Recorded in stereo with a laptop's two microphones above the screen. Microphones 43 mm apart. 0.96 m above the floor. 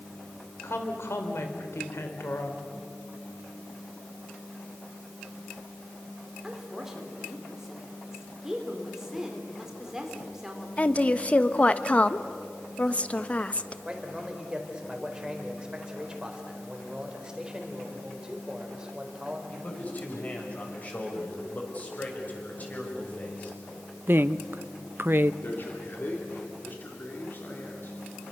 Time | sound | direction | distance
0.6 | a woman speaking | 80° left | 3 m
6.4 | a woman speaking | 15° right (ahead or behind) | 3 m
10.8 | a woman speaking | 30° left (ahead or behind) | 1.1 m
13.8 | a man speaking | 15° right (ahead or behind) | 4.5 m
19.5 | a man speaking | 40° left (ahead or behind) | 6.5 m
24.1 | a woman speaking | 55° right (ahead or behind) | 0.6 m
25.4 | a man speaking | 50° left (ahead or behind) | 2.5 m